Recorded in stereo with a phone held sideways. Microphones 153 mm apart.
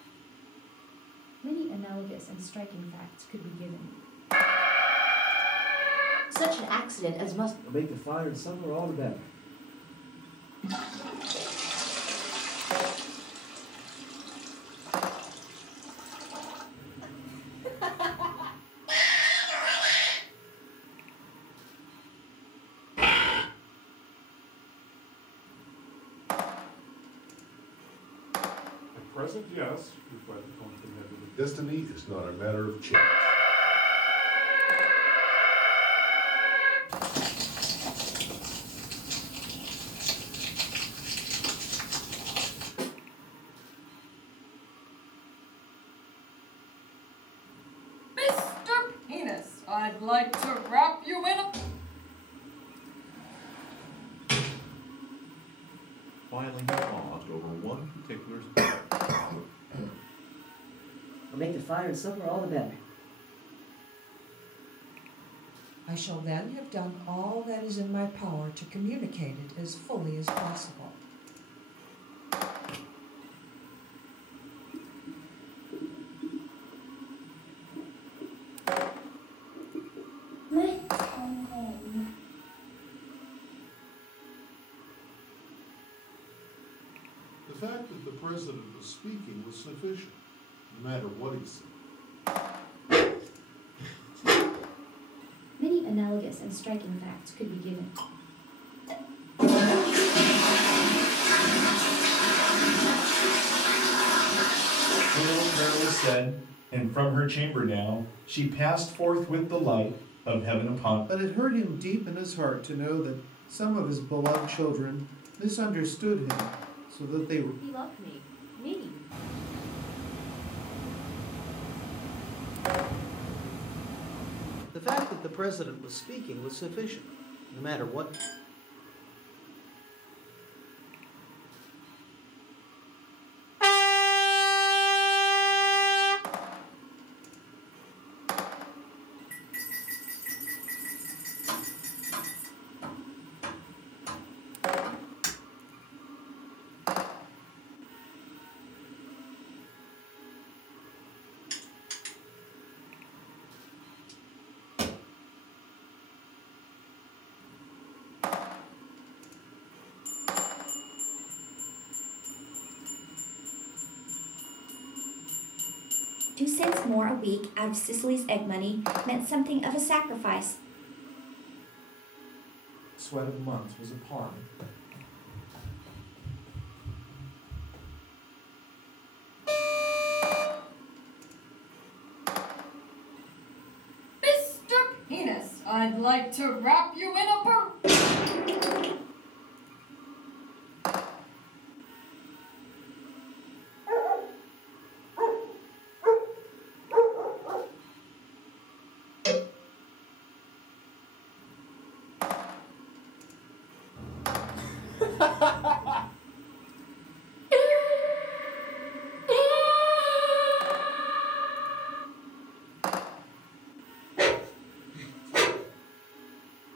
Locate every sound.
1.4 s a woman speaking: 15° left (ahead or behind), 1.3 m
4.3 s an alarm: 15° left (ahead or behind), 1.5 m
6.3 s a woman speaking: 30° left (ahead or behind), 1.2 m
7.6 s a man speaking: 70° left (ahead or behind), 0.8 m
10.6 s a toilet flushing: 5° right (ahead or behind), 0.7 m
16.8 s laughter: 40° left (ahead or behind), 1.5 m
18.9 s a shout: 55° left (ahead or behind), 2.0 m
23.0 s a bird: 60° left (ahead or behind), 1.1 m
28.9 s a man speaking: 60° left (ahead or behind), 1.7 m
31.4 s a man speaking: 25° left (ahead or behind), 1.9 m
32.9 s an alarm: 50° left (ahead or behind), 0.8 m
36.9 s crumpling: 65° left (ahead or behind), 1.9 m
42.8 s a snare drum: 35° left (ahead or behind), 1.7 m
48.2 s a shout: 5° right (ahead or behind), 1.0 m
51.5 s a rattle: 10° left (ahead or behind), 0.8 m
56.3 s a man speaking: 80° left, 0.8 m
58.6 s a cough: 70° right (ahead or behind), 0.6 m
61.3 s a man speaking: 5° left (ahead or behind), 1.6 m
65.9 s a woman speaking: 70° right (ahead or behind), 0.7 m
72.7 s writing: 5° left (ahead or behind), 0.7 m
74.7 s boiling: 70° left (ahead or behind), 0.5 m
80.5 s a child speaking: 35° left (ahead or behind), 2.0 m
87.5 s a man speaking: 40° left (ahead or behind), 1.1 m
92.9 s a dog barking: 5° left (ahead or behind), 1.3 m
95.6 s a woman speaking: 55° left (ahead or behind), 1.8 m
98.0 s ticking: 30° left (ahead or behind), 1.6 m
99.4 s a toilet flushing: 40° left (ahead or behind), 1.2 m
105.1 s a man speaking: 35° left (ahead or behind), 2 m
111.1 s a man speaking: 70° right (ahead or behind), 0.6 m
117.6 s a woman speaking: 5° left (ahead or behind), 0.6 m
119.1 s a hiss: 40° left (ahead or behind), 1.4 m
124.7 s a man speaking: 5° left (ahead or behind), 0.7 m
128.1 s a clink: 20° left (ahead or behind), 1.5 m
133.6 s a trumpet: 15° left (ahead or behind), 0.8 m
139.3 s cutlery clinking: 70° left (ahead or behind), 1.7 m
141.5 s tapping: 45° left (ahead or behind), 1.9 m
145.2 s breaking glass: 30° left (ahead or behind), 1.5 m
151.5 s crushing: 55° left (ahead or behind), 2.0 m
154.8 s a pop: 45° right (ahead or behind), 0.5 m
160.1 s a bell: 5° left (ahead or behind), 1.3 m
166.4 s a woman speaking: 55° right (ahead or behind), 0.6 m
173.0 s a man speaking: 35° left (ahead or behind), 1.1 m
174.6 s running footsteps: 20° left (ahead or behind), 2.5 m; by 178.0 s 40° left (ahead or behind), 1.8 m
179.5 s an alarm: 20° left (ahead or behind), 2.0 m
184.2 s a shout: 55° left (ahead or behind), 1.1 m
187.8 s a gunshot: 45° left (ahead or behind), 1.1 m
193.9 s a dog barking: 15° right (ahead or behind), 0.9 m
199.2 s a cowbell: 45° right (ahead or behind), 0.8 m
204.0 s laughter: 30° left (ahead or behind), 0.8 m
207.5 s singing: 10° left (ahead or behind), 0.7 m
214.2 s a dog barking: 5° left (ahead or behind), 1.4 m